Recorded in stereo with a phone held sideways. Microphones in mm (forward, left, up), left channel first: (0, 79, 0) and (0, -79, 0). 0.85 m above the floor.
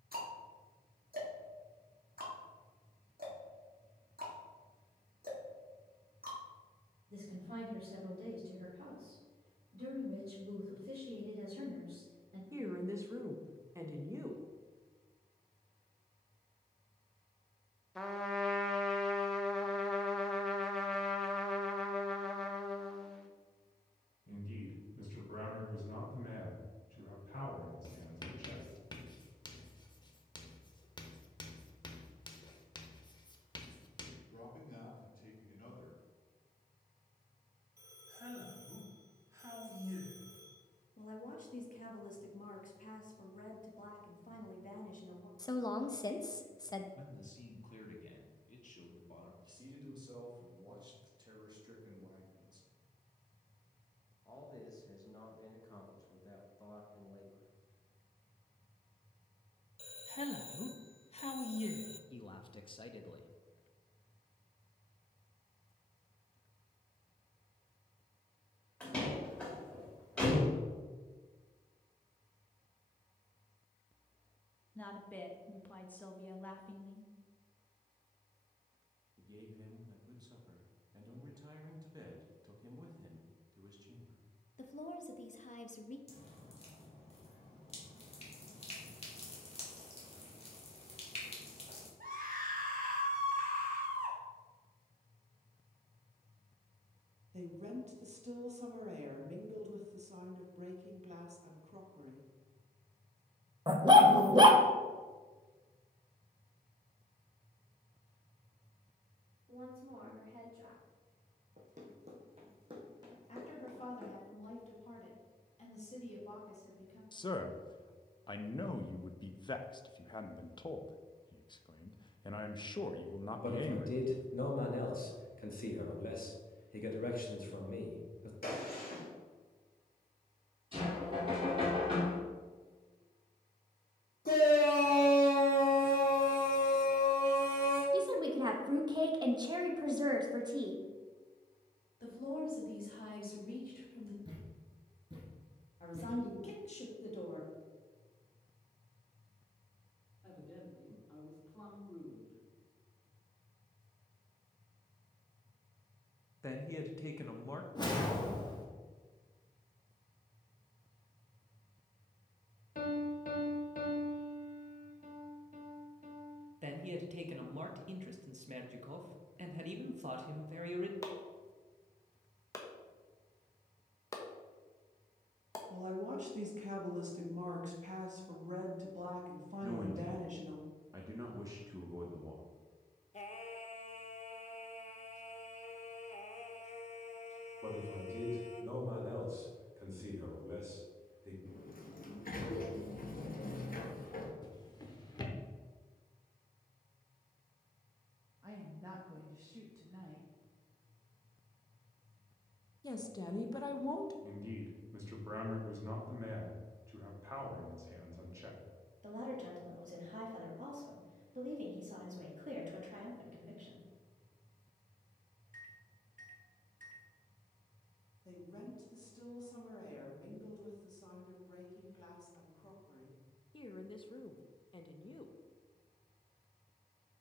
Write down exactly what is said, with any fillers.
This confined her several days to her house, during which Booth officiated as her nurse, and here in this room, and in you. Indeed, Mister Browner was not the man to have power in his hands unchecked. Dropping that and taking another. Hello, how are you? Well, I watched these cabalistic marks pass from red to black and finally vanish in a while. So long since, said... When the scene cleared again, it showed the bottom. He seated himself and watched the terror-stricken wagons. All this has not been accomplished without thought and labor. Hello, how are you? He laughed excitedly. Not a bit, replied Sylvia laughingly. He gave him a good supper, and on retiring to bed, took him with him to his chamber. The floors of these hives reek. They rent the still summer air, mingled with the sound of breaking glass and crockery. Once more her head dropped. After her father had from life departed, and the city of Bacchus had become... Sir, I know you would be vexed if you hadn't been told, he exclaimed, and I am sure you will not but be angry. But if you did, no man else can see her unless he got directions from me. But... fruitcake and cherry preserves for tea. The floors of these hives reached from the... A resounding kick shook the door. Evidently, I was plumb rude. Then he had taken a mark... Then he had taken a marked interest in Smerdyakov, and had even thought him very original. While I watched these cabalistic marks pass from red to black and finally no, vanish in them. I do not wish to avoid the law. But if I did, no man else can see her unless they... I am not going to shoot tonight. Yes, Daddy, but I won't. Indeed, Mister Browner was not the man to have power in his hands unchecked. The latter gentleman was in high feather also, believing he saw his way clear to a triumphant conviction. They rent the still summer air, mingled with the sound of breaking glass and crockery. Here in this room, and in you.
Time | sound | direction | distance
0.1 | ticking | 70° right (ahead or behind) | 1.8 m
7.1 | a woman speaking | 65° right (ahead or behind) | 2 m
12.5 | a woman speaking | 20° right (ahead or behind) | 0.7 m
17.9 | a trumpet | centre (ahead or behind) | 0.6 m
24.3 | a man speaking | 75° left (ahead or behind) | 2.5 m
27.8 | writing | 30° left (ahead or behind) | 0.8 m
34.3 | a man speaking | 60° left (ahead or behind) | 1.8 m
37.8 | a man speaking | 20° right (ahead or behind) | 1.5 m
41.0 | a woman speaking | 55° left (ahead or behind) | 1.2 m
45.4 | a woman speaking | 25° left (ahead or behind) | 0.6 m
47.0 | a man speaking | 50° left (ahead or behind) | 1.2 m
49.4 | a man speaking | 25° right (ahead or behind) | 1.5 m
54.2 | a man speaking | 25° left (ahead or behind) | 1.0 m
59.8 | a man speaking | 40° left (ahead or behind) | 0.5 m
62.1 | a man speaking | 35° left (ahead or behind) | 0.6 m
68.8 | a door slam | 5° left (ahead or behind) | 2.5 m
74.8 | a woman speaking | 10° left (ahead or behind) | 0.7 m
79.2 | a man speaking | 25° right (ahead or behind) | 1.1 m
84.6 | a woman speaking | 50° left (ahead or behind) | 0.7 m
86.1 | dripping | 40° left (ahead or behind) | 1.7 m
92.0 | a scream | 60° right (ahead or behind) | 1.5 m
97.3 | a woman speaking | 45° right (ahead or behind) | 1.1 m
103.7 | a dog barking | 30° right (ahead or behind) | 0.6 m
109.5 | a woman speaking | 70° right (ahead or behind) | 2.5 m
111.6 | running footsteps | 55° right (ahead or behind) | 1.6 m
113.3 | a woman speaking | 45° left (ahead or behind) | 1.5 m
117.1 | a man speaking | 30° left (ahead or behind) | 0.5 m
123.4 | a man speaking | 65° left (ahead or behind) | 1.1 m
128.4 | a gunshot | 70° left (ahead or behind) | 1.9 m
130.7 | knocking | 35° right (ahead or behind) | 2.5 m
134.2 | a shout | 70° left (ahead or behind) | 0.9 m
137.9 | a woman speaking | 25° right (ahead or behind) | 0.9 m
142.0 | a woman speaking | 65° left (ahead or behind) | 2 m
144.2 | a thud | 30° right (ahead or behind) | 1.8 m
145.8 | a woman speaking | 45° left (ahead or behind) | 1.6 m
150.2 | a man speaking | 10° left (ahead or behind) | 2.5 m
156.4 | a man speaking | 20° left (ahead or behind) | 0.6 m
157.8 | a whoosh | 25° left (ahead or behind) | 1.1 m
162.8 | a piano | 60° left (ahead or behind) | 1.0 m
165.0 | a piano | 50° right (ahead or behind) | 0.7 m
166.6 | a man speaking | 50° right (ahead or behind) | 0.8 m
171.0 | chopping | 20° left (ahead or behind) | 0.9 m
175.7 | a woman speaking | 50° right (ahead or behind) | 1.4 m
179.6 | a man speaking | 20° right (ahead or behind) | 0.8 m
183.1 | singing | 45° left (ahead or behind) | 0.6 m
187.6 | a man speaking | 20° right (ahead or behind) | 2 m
191.4 | a sliding door | 60° left (ahead or behind) | 0.8 m
194.4 | a drawer | 25° left (ahead or behind) | 0.8 m
198.4 | a woman speaking | 20° right (ahead or behind) | 0.8 m
202.8 | a woman speaking | 25° left (ahead or behind) | 0.6 m
204.2 | a man speaking | 20° right (ahead or behind) | 1.6 m
209.0 | a woman speaking | 50° right (ahead or behind) | 1.8 m
215.5 | a microwave | 55° right (ahead or behind) | 1.0 m
218.2 | a woman speaking | 25° left (ahead or behind) | 1.8 m
223.5 | a woman speaking | 30° left (ahead or behind) | 0.6 m